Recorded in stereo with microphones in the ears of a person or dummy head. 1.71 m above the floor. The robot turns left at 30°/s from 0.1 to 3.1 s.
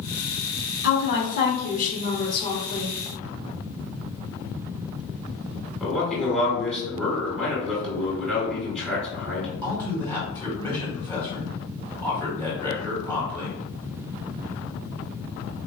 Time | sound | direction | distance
0.8 | a woman speaking | 75° left | 1.8 m
5.8 | a man speaking | centre (ahead or behind) | 2.0 m
9.6 | a man speaking | 15° left (ahead or behind) | 2.0 m